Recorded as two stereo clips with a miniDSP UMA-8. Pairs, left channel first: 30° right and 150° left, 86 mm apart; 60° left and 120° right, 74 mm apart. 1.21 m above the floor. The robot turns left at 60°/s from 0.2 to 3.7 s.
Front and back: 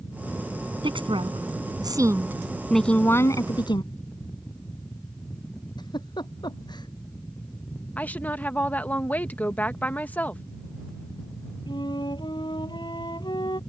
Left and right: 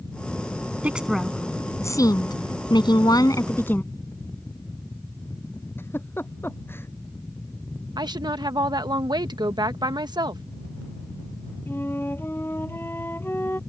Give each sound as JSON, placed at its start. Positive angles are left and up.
{"t": 0.8, "sound": "a woman speaking", "azimuth_deg": 170}
{"t": 5.8, "sound": "a giggle", "azimuth_deg": 0}
{"t": 8.0, "sound": "a woman speaking", "azimuth_deg": -100}
{"t": 11.7, "sound": "a flute", "azimuth_deg": 0}